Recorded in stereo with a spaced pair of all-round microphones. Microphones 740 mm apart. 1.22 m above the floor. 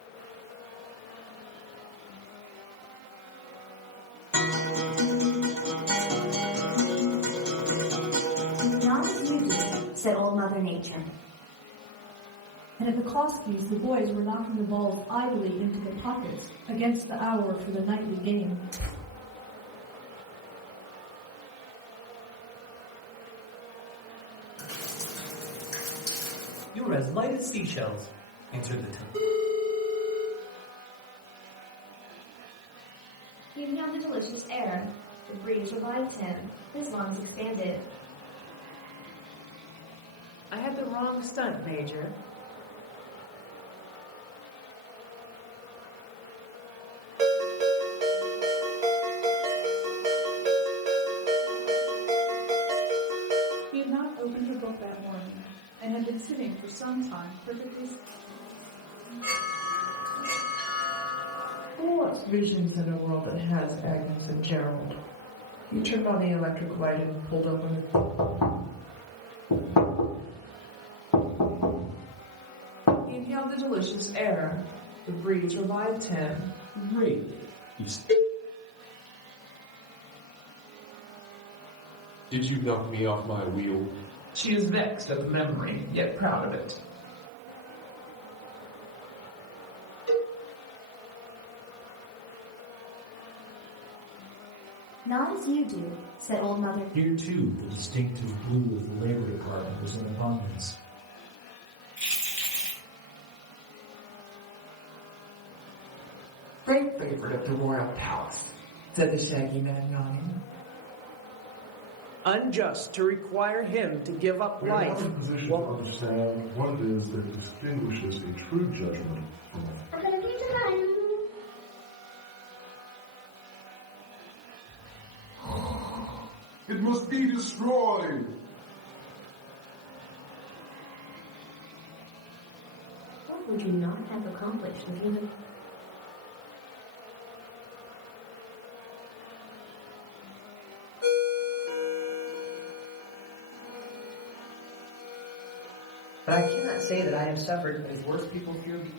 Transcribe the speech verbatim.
Now that you do, said Old Mother Nature. And at the Kloskis, the boys were knocking the balls idly into the pockets against the hour for the nightly game. You were as light as seashells, answered the toad. He inhaled the delicious air. The breeze revived him. His lungs expanded. I had the wrong stunt, Major. He had not opened a book that morning, and had been sitting for some time perfectly Who wants visions in a world that has Agnes and Gerald? He turned on the electric light and pulled open it. He inhaled the delicious air. The breeze revived him. Great. Did you knock me off my wheel? She is vexed at the memory, yet proud of it. Not as you do, said Old Mother. Here, too, the distinctive blue of the Labor Department was in abundance. Great favorite of the royal palace, said the Shaggy Man, yawning. Unjust to require him to give up life. We are not in a position well, to understand what it is that distinguishes a true judgment from a... I'm going to teach you It must be destroyed. What would you not have accomplished if you had... But I cannot say that I have suffered as worse people fear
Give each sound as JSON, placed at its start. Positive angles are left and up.
{"t": 4.3, "sound": "a guitar", "side_deg": -25, "distance_m": 1.0}
{"t": 8.8, "sound": "a woman speaking", "side_deg": 25, "distance_m": 1.4}
{"t": 12.8, "sound": "a woman speaking", "side_deg": -30, "distance_m": 1.5}
{"t": 18.7, "sound": "tearing paper", "side_deg": -15, "distance_m": 1.5}
{"t": 24.6, "sound": "dripping", "side_deg": 20, "distance_m": 1.6}
{"t": 26.7, "sound": "a man speaking", "side_deg": 50, "distance_m": 0.9}
{"t": 29.1, "sound": "a phone ringing", "side_deg": -30, "distance_m": 1.1}
{"t": 33.5, "sound": "a woman speaking", "side_deg": 25, "distance_m": 1.4}
{"t": 40.5, "sound": "a woman speaking", "side_deg": 70, "distance_m": 0.6}
{"t": 47.2, "sound": "a ringtone", "side_deg": -60, "distance_m": 0.7}
{"t": 53.7, "sound": "a woman speaking", "side_deg": -55, "distance_m": 0.5}
{"t": 58.1, "sound": "a chime", "side_deg": 20, "distance_m": 1.2}
{"t": 61.8, "sound": "a woman speaking", "side_deg": 55, "distance_m": 1.1}
{"t": 67.9, "sound": "knocking", "side_deg": 30, "distance_m": 0.7}
{"t": 73.1, "sound": "a woman speaking", "side_deg": 45, "distance_m": 1.0}
{"t": 76.8, "sound": "a man speaking", "side_deg": 25, "distance_m": 1.6}
{"t": 78.1, "sound": "a cowbell", "side_deg": 25, "distance_m": 1.4}
{"t": 82.3, "sound": "a man speaking", "side_deg": 10, "distance_m": 0.6}
{"t": 84.3, "sound": "a woman speaking", "side_deg": -20, "distance_m": 1.3}
{"t": 90.1, "sound": "a cowbell", "side_deg": -20, "distance_m": 1.5}
{"t": 95.0, "sound": "a woman speaking", "side_deg": 50, "distance_m": 1.1}
{"t": 96.9, "sound": "a man speaking", "side_deg": -30, "distance_m": 0.8}
{"t": 102.0, "sound": "keys jangling", "side_deg": -15, "distance_m": 1.0}
{"t": 106.7, "sound": "a woman speaking", "side_deg": 20, "distance_m": 1.4}
{"t": 112.2, "sound": "a woman speaking", "side_deg": -75, "distance_m": 0.5}
{"t": 114.6, "sound": "a man speaking", "side_deg": -35, "distance_m": 1.3}
{"t": 119.9, "sound": "singing", "side_deg": 45, "distance_m": 0.6}
{"t": 124.7, "sound": "breathing", "side_deg": -30, "distance_m": 0.7}
{"t": 126.7, "sound": "a man speaking", "side_deg": -30, "distance_m": 0.9}
{"t": 133.3, "sound": "a woman speaking", "side_deg": 45, "distance_m": 0.6}
{"t": 141.0, "sound": "a ringtone", "side_deg": -20, "distance_m": 1.1}
{"t": 146.3, "sound": "a man speaking", "side_deg": 55, "distance_m": 0.8}
{"t": 147.8, "sound": "a man speaking", "side_deg": 40, "distance_m": 0.9}